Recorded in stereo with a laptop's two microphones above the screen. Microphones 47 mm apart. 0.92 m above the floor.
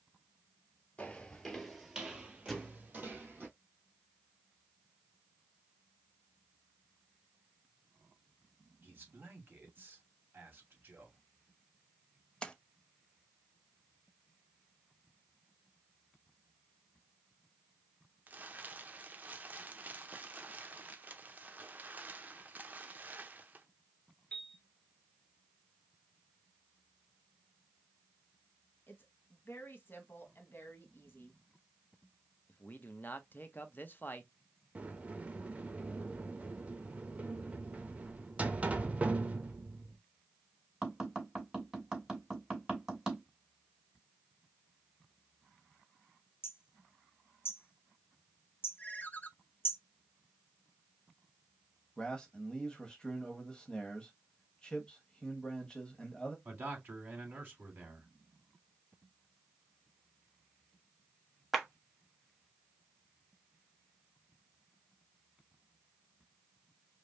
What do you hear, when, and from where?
1.0 s footsteps: 25° left (ahead or behind), 1.2 m; by 3.5 s 45° right (ahead or behind), 2 m
2.5 s a thud: 5° left (ahead or behind), 0.7 m
8.8 s a man speaking: 40° right (ahead or behind), 2.0 m
12.4 s a splash: 20° left (ahead or behind), 0.6 m
18.3 s crumpling: 35° right (ahead or behind), 0.6 m
24.3 s a piano: 20° left (ahead or behind), 1.3 m
28.9 s a woman speaking: 50° left (ahead or behind), 1.3 m
32.5 s a man speaking: 40° left (ahead or behind), 0.6 m
34.8 s a sliding door: 25° right (ahead or behind), 0.5 m
40.8 s tapping: 15° right (ahead or behind), 2.5 m
46.4 s hammering: 55° left (ahead or behind), 0.6 m
48.8 s a ringtone: 35° left (ahead or behind), 0.8 m
52.0 s a man speaking: 20° left (ahead or behind), 1.3 m
56.5 s a man speaking: 40° right (ahead or behind), 3 m
61.5 s a clap: 5° right (ahead or behind), 0.9 m